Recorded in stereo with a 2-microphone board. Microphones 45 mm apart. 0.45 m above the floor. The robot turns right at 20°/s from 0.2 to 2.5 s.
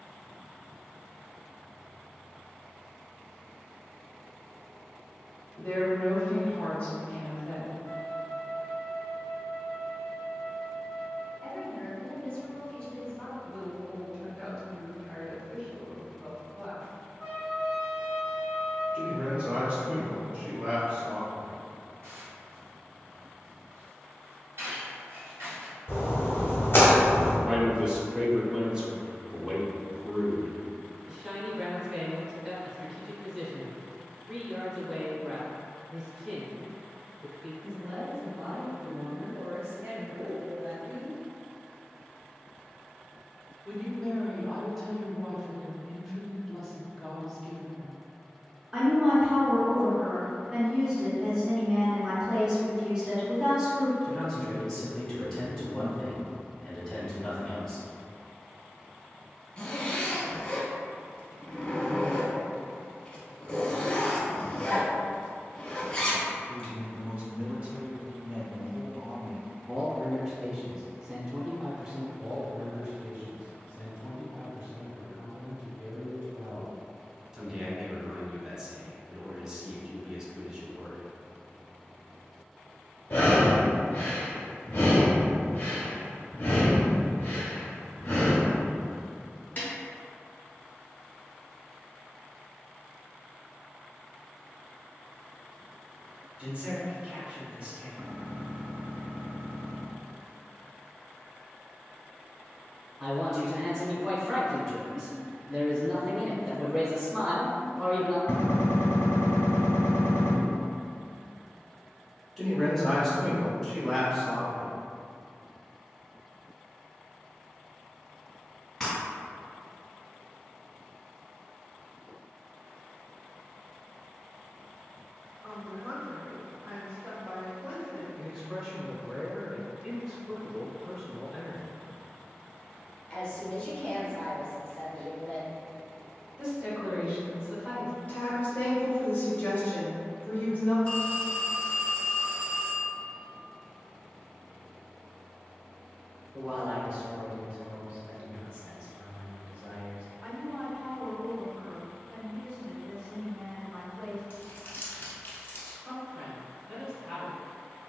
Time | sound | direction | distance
5.6 | a woman speaking | 20° left (ahead or behind) | 1.4 m
7.8 | a flute | 85° left | 0.6 m
11.4 | a woman speaking | 25° left (ahead or behind) | 1.0 m
13.4 | a woman speaking | 5° right (ahead or behind) | 1.6 m
17.2 | a trumpet | centre (ahead or behind) | 0.9 m
18.9 | a man speaking | 30° right (ahead or behind) | 0.9 m
22.0 | dishes clattering | 65° right (ahead or behind) | 1.5 m
25.9 | a splash | 55° left (ahead or behind) | 1.0 m
27.4 | a man speaking | 15° right (ahead or behind) | 0.7 m
31.1 | a man speaking | 15° right (ahead or behind) | 0.8 m
37.6 | a woman speaking | 25° right (ahead or behind) | 1.8 m
39.3 | a woman speaking | 55° right (ahead or behind) | 1.9 m
43.6 | a woman speaking | centre (ahead or behind) | 0.7 m
48.7 | a woman speaking | 15° right (ahead or behind) | 0.7 m
54.0 | a man speaking | 10° left (ahead or behind) | 1.6 m
59.6 | a zipper | 20° left (ahead or behind) | 0.7 m
66.5 | a man speaking | 30° right (ahead or behind) | 0.8 m
69.7 | a man speaking | 15° right (ahead or behind) | 0.8 m
72.2 | a man speaking | 50° right (ahead or behind) | 2.0 m
77.3 | a man speaking | 15° right (ahead or behind) | 0.9 m
83.1 | breathing | 50° left (ahead or behind) | 1.1 m
89.6 | a snare drum | 40° left (ahead or behind) | 1.4 m
96.4 | a man speaking | 30° right (ahead or behind) | 1.7 m
98.0 | a gunshot | 45° right (ahead or behind) | 0.8 m
103.0 | a man speaking | 15° right (ahead or behind) | 0.9 m
108.3 | a gunshot | 60° left (ahead or behind) | 1.0 m
112.4 | a man speaking | 5° left (ahead or behind) | 1.4 m
118.8 | breaking glass | 10° left (ahead or behind) | 1.6 m
125.4 | a woman speaking | 50° right (ahead or behind) | 1.2 m
128.2 | a man speaking | 15° right (ahead or behind) | 0.9 m
133.1 | a woman speaking | 20° left (ahead or behind) | 1.1 m
136.4 | a woman speaking | 30° right (ahead or behind) | 1.5 m
138.1 | a woman speaking | 35° left (ahead or behind) | 1.0 m
140.8 | a phone ringing | 25° left (ahead or behind) | 1.0 m
146.3 | a man speaking | 40° right (ahead or behind) | 1.2 m
150.2 | a woman speaking | 30° right (ahead or behind) | 1.7 m
154.3 | crumpling | 50° left (ahead or behind) | 0.8 m
155.8 | a woman speaking | 20° right (ahead or behind) | 1.1 m